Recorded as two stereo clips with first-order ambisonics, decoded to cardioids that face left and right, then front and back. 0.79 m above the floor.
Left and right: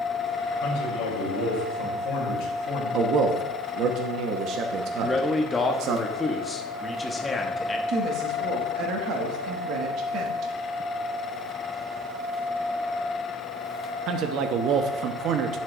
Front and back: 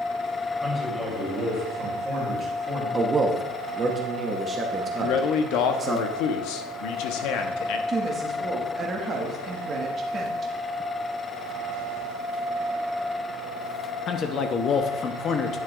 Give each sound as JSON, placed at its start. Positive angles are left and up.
{"t": 0.6, "sound": "a man speaking", "azimuth_deg": 80, "distance_m": 3.0}
{"t": 2.9, "sound": "a man speaking", "azimuth_deg": -110, "distance_m": 0.9}
{"t": 5.0, "sound": "a man speaking", "azimuth_deg": 10, "distance_m": 0.8}
{"t": 7.9, "sound": "a woman speaking", "azimuth_deg": -115, "distance_m": 1.3}
{"t": 14.1, "sound": "a man speaking", "azimuth_deg": -55, "distance_m": 0.7}